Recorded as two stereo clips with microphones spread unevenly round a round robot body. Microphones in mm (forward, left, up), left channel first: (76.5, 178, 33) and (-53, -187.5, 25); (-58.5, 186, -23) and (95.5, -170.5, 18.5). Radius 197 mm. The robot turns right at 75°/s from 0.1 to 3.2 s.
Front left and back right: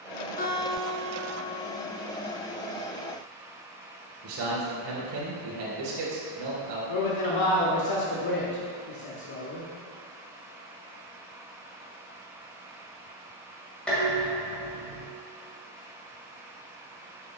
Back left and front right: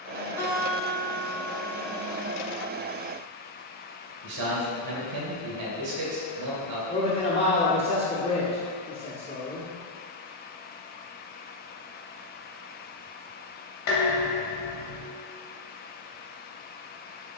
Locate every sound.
0.4 s a guitar: 20° left, 1.1 m; by 2.1 s 155° left, 1.1 m
4.2 s a man speaking: 105° right, 2.5 m
6.9 s a man speaking: 50° left, 0.9 m
13.9 s dishes clattering: 160° left, 1.8 m